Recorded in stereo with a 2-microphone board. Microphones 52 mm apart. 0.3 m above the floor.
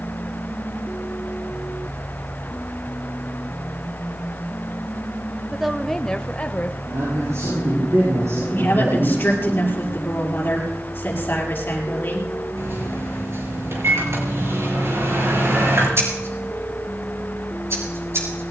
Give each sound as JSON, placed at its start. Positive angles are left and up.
{"t": 5.5, "sound": "a woman speaking", "side_deg": -10, "distance_m": 0.9}
{"t": 6.9, "sound": "a man speaking", "side_deg": -80, "distance_m": 8.0}
{"t": 8.5, "sound": "a woman speaking", "side_deg": 40, "distance_m": 6.0}
{"t": 12.6, "sound": "a microwave", "side_deg": -65, "distance_m": 5.5}
{"t": 16.0, "sound": "scissors", "side_deg": -65, "distance_m": 7.5}